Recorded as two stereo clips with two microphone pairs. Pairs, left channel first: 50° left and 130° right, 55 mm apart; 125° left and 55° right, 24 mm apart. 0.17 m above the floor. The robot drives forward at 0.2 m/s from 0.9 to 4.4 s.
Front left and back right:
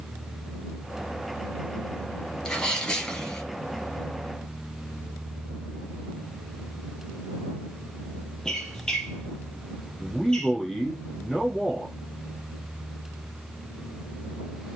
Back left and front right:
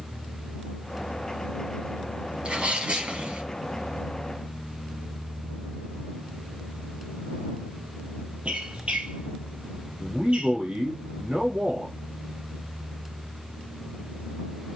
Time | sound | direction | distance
2.5 | a sneeze | 25° right | 3 m
8.4 | a squeak | 30° right | 3.5 m
10.0 | a man speaking | 35° right | 5 m